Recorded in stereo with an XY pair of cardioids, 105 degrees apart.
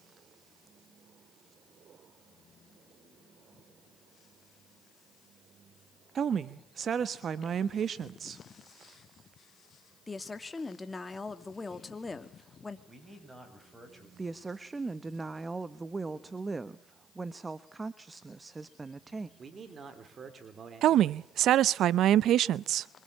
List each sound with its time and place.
6.2 s a woman speaking: 45° right, 1.2 m
10.1 s a woman speaking: 25° left, 2.5 m
12.9 s a man speaking: 10° right, 8.5 m
14.2 s a woman speaking: 20° right, 1.1 m
19.4 s a man speaking: 40° right, 4 m
20.8 s a woman speaking: 70° right, 0.6 m